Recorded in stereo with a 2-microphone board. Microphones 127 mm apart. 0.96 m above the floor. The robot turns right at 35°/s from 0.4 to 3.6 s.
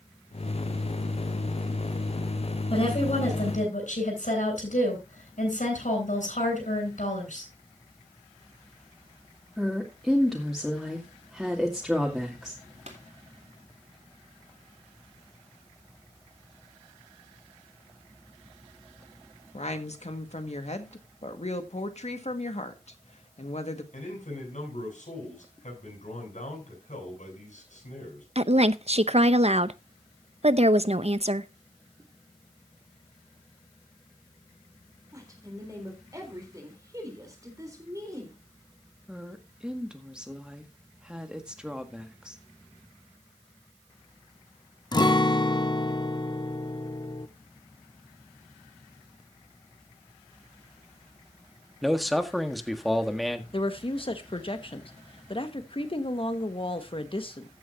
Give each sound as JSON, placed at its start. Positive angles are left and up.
{"t": 2.7, "sound": "a woman speaking", "azimuth_deg": 45, "distance_m": 9.5}
{"t": 9.6, "sound": "a woman speaking", "side_deg": 0, "distance_m": 2.5}
{"t": 12.8, "sound": "a pop", "side_deg": -70, "distance_m": 3.5}
{"t": 19.5, "sound": "a woman speaking", "side_deg": 60, "distance_m": 1.7}
{"t": 23.9, "sound": "a man speaking", "side_deg": 75, "distance_m": 8.5}
{"t": 28.4, "sound": "a woman speaking", "side_deg": -55, "distance_m": 0.7}
{"t": 35.1, "sound": "a woman speaking", "side_deg": -25, "distance_m": 3.5}
{"t": 39.1, "sound": "a woman speaking", "side_deg": -5, "distance_m": 1.8}
{"t": 44.9, "sound": "a guitar", "side_deg": 35, "distance_m": 0.6}
{"t": 51.8, "sound": "a man speaking", "side_deg": 0, "distance_m": 1.4}
{"t": 53.5, "sound": "a woman speaking", "side_deg": 45, "distance_m": 1.4}